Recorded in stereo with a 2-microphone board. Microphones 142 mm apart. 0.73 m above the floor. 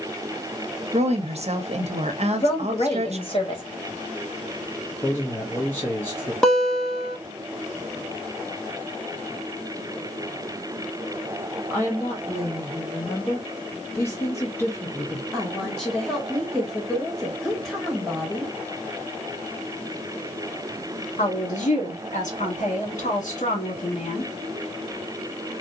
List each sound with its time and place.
0.9 s a woman speaking: 55° right (ahead or behind), 0.7 m
2.3 s a woman speaking: 40° left (ahead or behind), 1.2 m
5.0 s a man speaking: 15° left (ahead or behind), 0.8 m
6.4 s a guitar: 5° left (ahead or behind), 0.8 m
11.7 s a woman speaking: 20° left (ahead or behind), 1.2 m
15.3 s a woman speaking: 5° left (ahead or behind), 2 m
21.2 s a woman speaking: 65° left (ahead or behind), 1.5 m